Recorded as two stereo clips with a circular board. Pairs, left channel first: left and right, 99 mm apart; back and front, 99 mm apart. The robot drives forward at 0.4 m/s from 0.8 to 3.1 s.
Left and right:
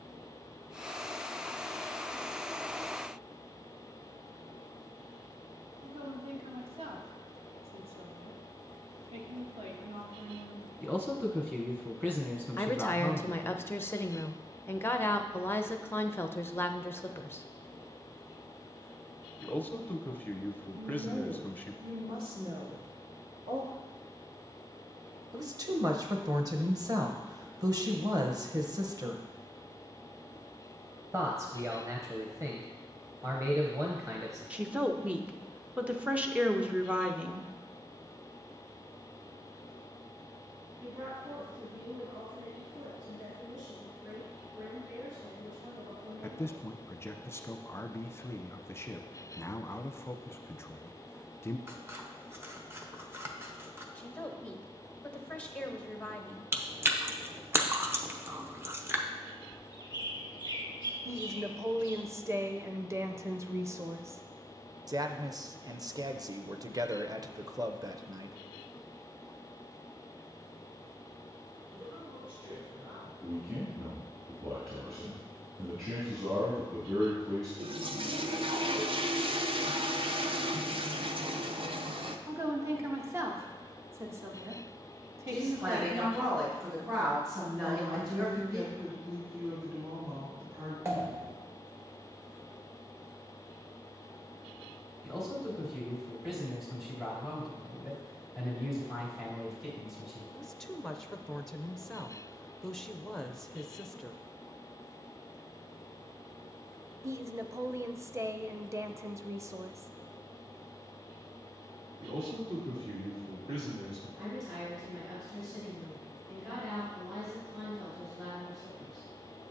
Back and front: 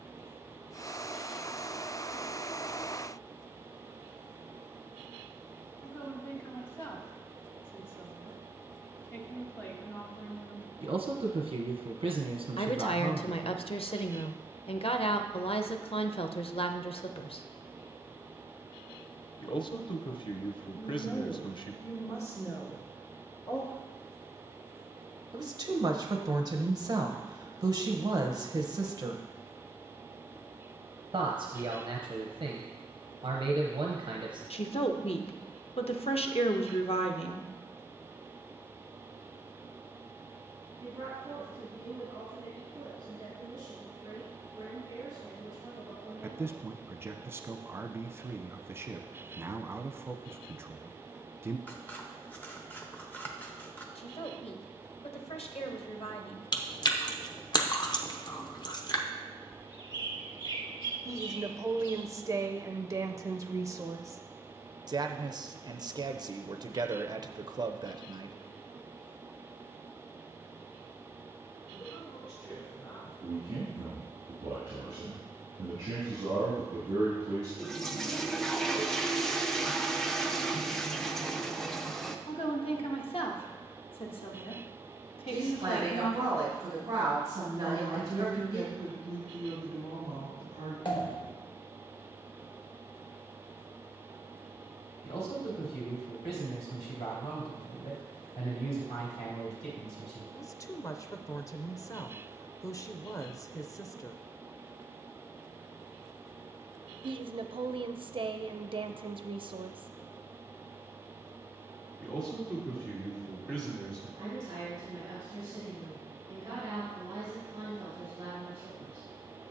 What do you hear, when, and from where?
5.8 s a woman speaking: 110° right, 1.4 m
10.8 s a man speaking: 15° right, 0.8 m
12.6 s a woman speaking: 160° left, 0.5 m
19.4 s a man speaking: 160° left, 0.7 m
20.8 s a woman speaking: 120° right, 2.5 m
25.3 s a woman speaking: 45° right, 1.0 m
31.1 s a man speaking: 30° right, 0.8 m
34.5 s a woman speaking: 165° right, 0.7 m
40.8 s a woman speaking: 45° right, 3 m
46.2 s a man speaking: 45° left, 0.5 m
51.7 s scissors: 125° right, 0.8 m
54.0 s a woman speaking: 165° left, 1.1 m
56.5 s chewing: 150° right, 0.7 m
59.5 s a bird: 140° left, 1.8 m
61.0 s a woman speaking: 40° right, 0.6 m
64.9 s a man speaking: 40° right, 0.6 m
71.7 s a man speaking: 145° right, 3.5 m
73.2 s a man speaking: 45° right, 2.5 m
77.6 s a toilet flushing: 95° right, 0.6 m
82.3 s a woman speaking: 155° right, 1.1 m
85.3 s a woman speaking: 45° right, 2.5 m
87.6 s a woman speaking: 35° right, 3 m
90.8 s a pop: 150° right, 1.1 m
95.0 s a man speaking: straight behind, 2.5 m
100.3 s a woman speaking: 175° left, 0.5 m
107.0 s a woman speaking: 30° right, 0.5 m
112.0 s a man speaking: 100° right, 2.5 m
114.2 s a woman speaking: 50° right, 3 m